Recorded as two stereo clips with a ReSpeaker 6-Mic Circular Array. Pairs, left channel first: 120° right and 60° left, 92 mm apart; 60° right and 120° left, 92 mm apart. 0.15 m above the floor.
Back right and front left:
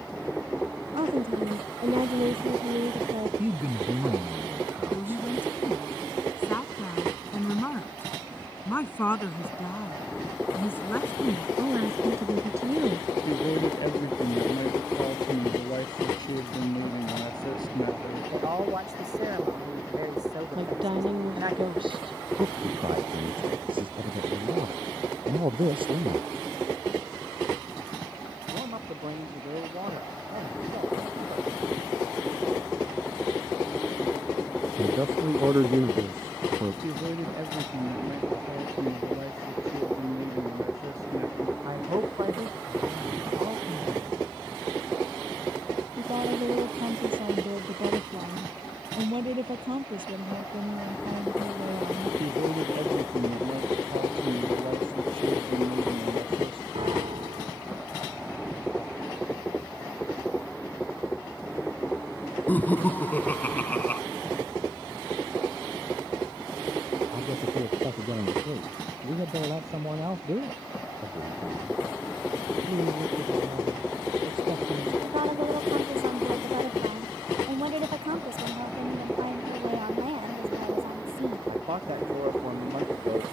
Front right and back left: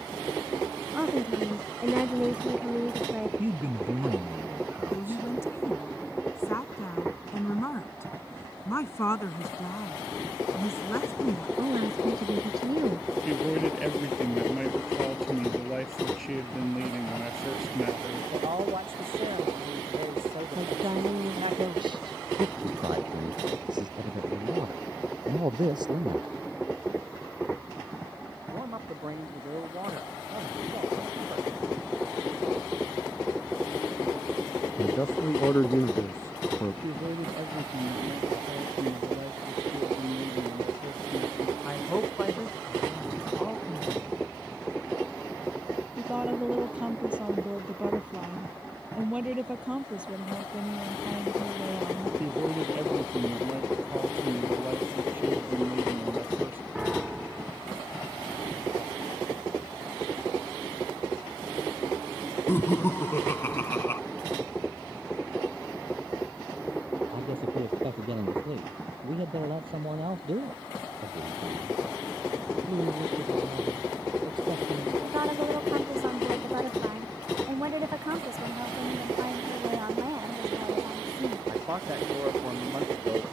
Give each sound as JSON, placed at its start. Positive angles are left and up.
{"t": 0.9, "sound": "a woman speaking", "azimuth_deg": 40}
{"t": 3.4, "sound": "a man speaking", "azimuth_deg": 90}
{"t": 4.9, "sound": "a woman speaking", "azimuth_deg": -80}
{"t": 11.6, "sound": "a woman speaking", "azimuth_deg": 105}
{"t": 13.2, "sound": "a man speaking", "azimuth_deg": -150}
{"t": 18.3, "sound": "a man speaking", "azimuth_deg": 105}
{"t": 20.6, "sound": "a woman speaking", "azimuth_deg": 85}
{"t": 22.4, "sound": "a man speaking", "azimuth_deg": 80}
{"t": 28.5, "sound": "a man speaking", "azimuth_deg": 70}
{"t": 34.8, "sound": "a man speaking", "azimuth_deg": 5}
{"t": 36.8, "sound": "a man speaking", "azimuth_deg": 105}
{"t": 41.6, "sound": "a man speaking", "azimuth_deg": 25}
{"t": 46.0, "sound": "a woman speaking", "azimuth_deg": 40}
{"t": 52.2, "sound": "a man speaking", "azimuth_deg": 50}
{"t": 56.8, "sound": "a piano", "azimuth_deg": 35}
{"t": 62.5, "sound": "laughter", "azimuth_deg": -80}
{"t": 67.1, "sound": "a man speaking", "azimuth_deg": 110}
{"t": 72.7, "sound": "a woman speaking", "azimuth_deg": 80}
{"t": 75.0, "sound": "a woman speaking", "azimuth_deg": 70}
{"t": 81.5, "sound": "a man speaking", "azimuth_deg": 65}